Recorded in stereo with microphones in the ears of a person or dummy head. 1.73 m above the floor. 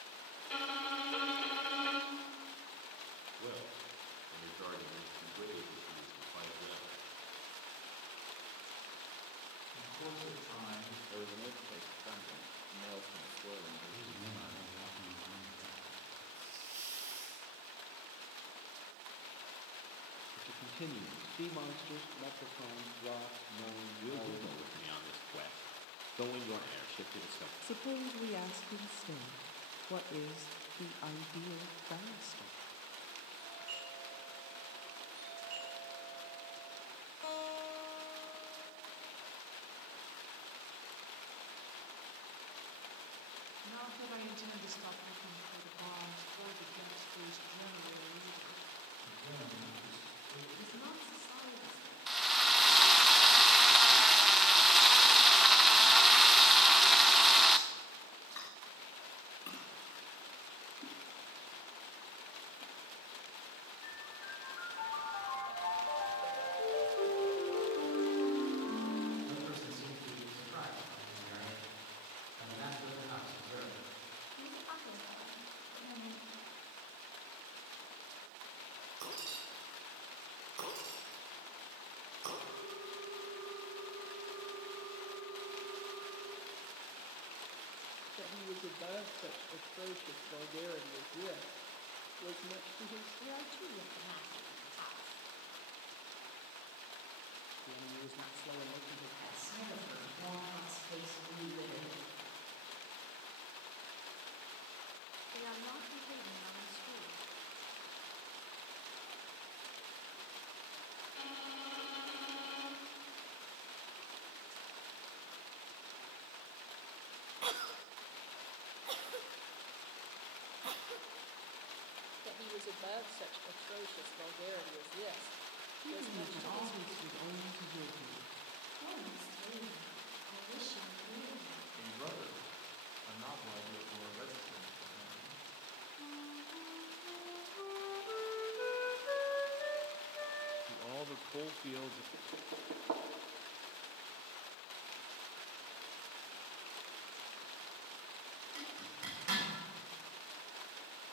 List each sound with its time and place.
0.5 s a violin: centre (ahead or behind), 2.5 m
3.4 s a man speaking: 75° right (ahead or behind), 1.4 m
9.7 s a man speaking: 85° left, 2.5 m
11.1 s a man speaking: 5° right (ahead or behind), 1.2 m
13.9 s a man speaking: 10° left (ahead or behind), 1.2 m
16.3 s a hiss: 5° right (ahead or behind), 2 m
20.4 s a man speaking: 45° left (ahead or behind), 1.3 m
24.0 s a man speaking: 45° left (ahead or behind), 0.9 m
27.6 s a woman speaking: 35° left (ahead or behind), 0.7 m
33.4 s a doorbell: 55° right (ahead or behind), 5.5 m
37.2 s a guitar: 40° left (ahead or behind), 1.2 m
43.6 s a woman speaking: 90° right, 1.5 m
49.0 s a man speaking: 60° right (ahead or behind), 6 m
50.5 s a woman speaking: 65° left (ahead or behind), 2.5 m
52.1 s a drill: 10° right (ahead or behind), 0.6 m
58.3 s chewing: 20° left (ahead or behind), 3 m
63.8 s a piano: 75° left (ahead or behind), 5.5 m
69.2 s a man speaking: 75° right (ahead or behind), 5.5 m
74.4 s a woman speaking: 70° left (ahead or behind), 2 m
79.0 s breaking glass: 75° right (ahead or behind), 4.5 m
82.5 s a ringtone: 75° right (ahead or behind), 4.5 m
88.2 s a woman speaking: 10° left (ahead or behind), 1.0 m
93.2 s a woman speaking: 40° left (ahead or behind), 1.5 m
97.7 s a man speaking: 55° left (ahead or behind), 1.0 m
99.2 s a woman speaking: 55° right (ahead or behind), 3.5 m
105.3 s a woman speaking: 75° left (ahead or behind), 1.1 m
111.1 s a violin: 75° left (ahead or behind), 3.5 m
117.4 s a cough: 30° right (ahead or behind), 0.5 m
122.2 s a woman speaking: 25° right (ahead or behind), 0.6 m
125.8 s a woman speaking: 55° right (ahead or behind), 0.9 m
128.8 s a woman speaking: 50° right (ahead or behind), 3 m
131.8 s a man speaking: 10° right (ahead or behind), 1.7 m
136.0 s a flute: 5° left (ahead or behind), 1.4 m
140.7 s a man speaking: 10° left (ahead or behind), 0.5 m
142.1 s knocking: 55° right (ahead or behind), 1.0 m
148.6 s a zipper: 50° right (ahead or behind), 3.5 m